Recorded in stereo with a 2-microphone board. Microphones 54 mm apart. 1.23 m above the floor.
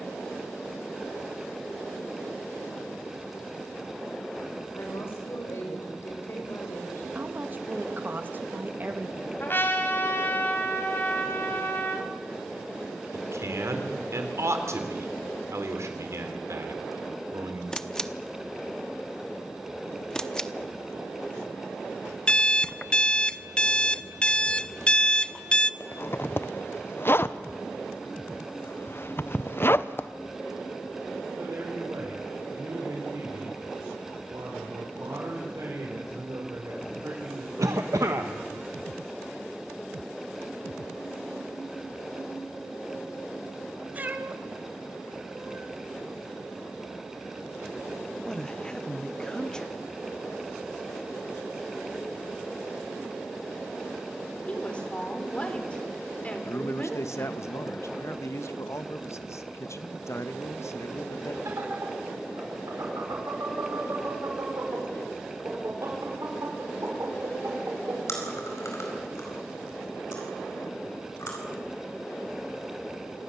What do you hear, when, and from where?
4.7 s a woman speaking: 50° left (ahead or behind), 6 m
7.2 s a woman speaking: 35° right (ahead or behind), 2 m
9.4 s a trumpet: 40° left (ahead or behind), 2.5 m
13.1 s a man speaking: 60° right (ahead or behind), 3 m
17.7 s a camera shutter: 10° left (ahead or behind), 0.8 m
22.3 s an alarm clock: 20° left (ahead or behind), 0.5 m
25.8 s a zipper: 45° left (ahead or behind), 0.7 m
31.4 s a man speaking: 85° right, 5.5 m
37.6 s a cough: 80° right, 1.1 m
44.0 s a cat meowing: 30° right (ahead or behind), 1.3 m
48.2 s a woman speaking: 10° left (ahead or behind), 0.9 m
54.5 s a woman speaking: 20° left (ahead or behind), 3 m
56.4 s a man speaking: 60° left (ahead or behind), 1.0 m
61.5 s laughter: 60° right (ahead or behind), 4.5 m
68.1 s chewing: 60° left (ahead or behind), 5 m